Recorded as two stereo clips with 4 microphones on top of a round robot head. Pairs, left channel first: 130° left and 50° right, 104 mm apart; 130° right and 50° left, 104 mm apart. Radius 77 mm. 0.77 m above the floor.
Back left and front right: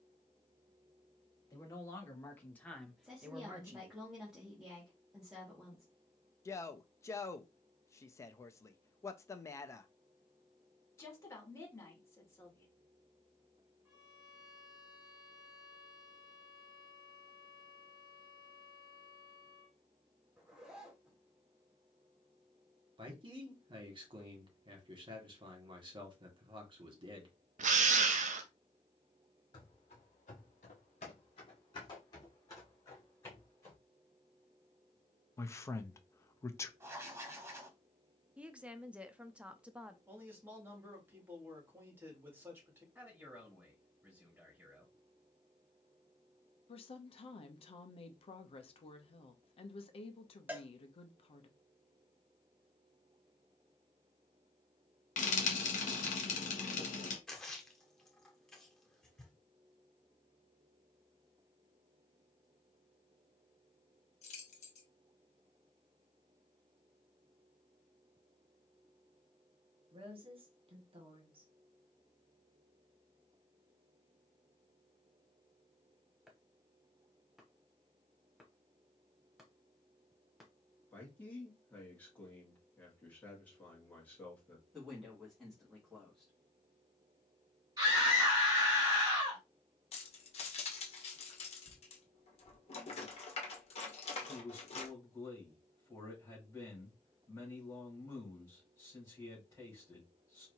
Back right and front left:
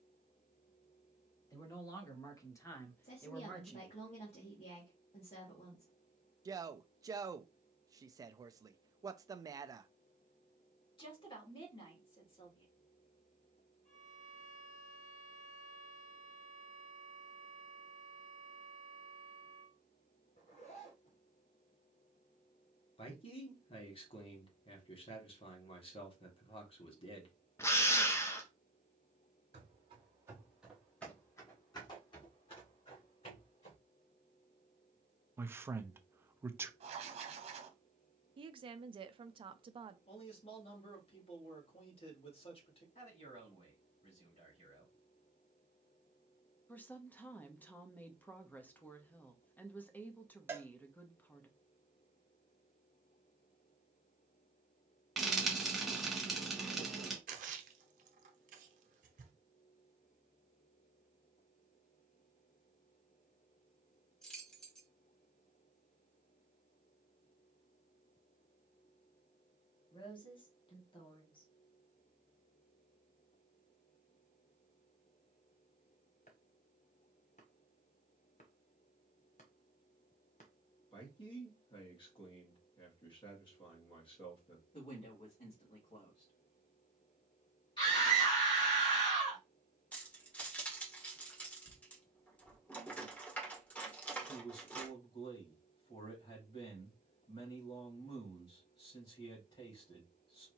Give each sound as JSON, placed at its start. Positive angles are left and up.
{"t": 1.5, "sound": "a man speaking", "azimuth_deg": 180, "distance_m": 1.9}
{"t": 3.0, "sound": "a woman speaking", "azimuth_deg": -135, "distance_m": 1.8}
{"t": 6.5, "sound": "a man speaking", "azimuth_deg": 80, "distance_m": 0.5}
{"t": 11.0, "sound": "a woman speaking", "azimuth_deg": -165, "distance_m": 2.5}
{"t": 13.8, "sound": "a violin", "azimuth_deg": -140, "distance_m": 3.0}
{"t": 20.4, "sound": "a zipper", "azimuth_deg": -135, "distance_m": 1.6}
{"t": 23.0, "sound": "a man speaking", "azimuth_deg": -95, "distance_m": 1.6}
{"t": 27.6, "sound": "a drill", "azimuth_deg": -60, "distance_m": 0.6}
{"t": 29.5, "sound": "running footsteps", "azimuth_deg": 80, "distance_m": 1.4}
{"t": 35.4, "sound": "a man speaking", "azimuth_deg": 95, "distance_m": 0.6}
{"t": 36.8, "sound": "writing", "azimuth_deg": 15, "distance_m": 0.9}
{"t": 38.4, "sound": "a woman speaking", "azimuth_deg": 25, "distance_m": 0.6}
{"t": 40.1, "sound": "a man speaking", "azimuth_deg": -120, "distance_m": 2.0}
{"t": 43.0, "sound": "a man speaking", "azimuth_deg": -125, "distance_m": 3.5}
{"t": 46.7, "sound": "a woman speaking", "azimuth_deg": 155, "distance_m": 0.9}
{"t": 50.5, "sound": "a cowbell", "azimuth_deg": 5, "distance_m": 1.0}
{"t": 55.2, "sound": "frying", "azimuth_deg": 140, "distance_m": 1.4}
{"t": 57.3, "sound": "a splash", "azimuth_deg": 45, "distance_m": 0.7}
{"t": 64.2, "sound": "keys jangling", "azimuth_deg": 145, "distance_m": 1.4}
{"t": 69.9, "sound": "a woman speaking", "azimuth_deg": -85, "distance_m": 1.5}
{"t": 76.3, "sound": "chopping", "azimuth_deg": -140, "distance_m": 0.7}
{"t": 80.9, "sound": "a man speaking", "azimuth_deg": -155, "distance_m": 1.8}
{"t": 84.7, "sound": "a woman speaking", "azimuth_deg": -140, "distance_m": 2.0}
{"t": 87.8, "sound": "a scream", "azimuth_deg": -100, "distance_m": 2.0}
{"t": 89.9, "sound": "keys jangling", "azimuth_deg": 155, "distance_m": 1.3}
{"t": 94.3, "sound": "a man speaking", "azimuth_deg": -165, "distance_m": 3.0}